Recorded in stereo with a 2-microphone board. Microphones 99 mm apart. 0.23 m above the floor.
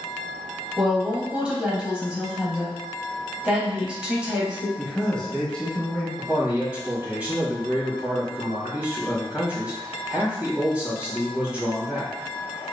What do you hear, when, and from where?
0.8 s a woman speaking: 10° right (ahead or behind), 0.9 m
4.8 s a man speaking: 10° left (ahead or behind), 1.4 m
6.2 s a man speaking: 15° right (ahead or behind), 1.3 m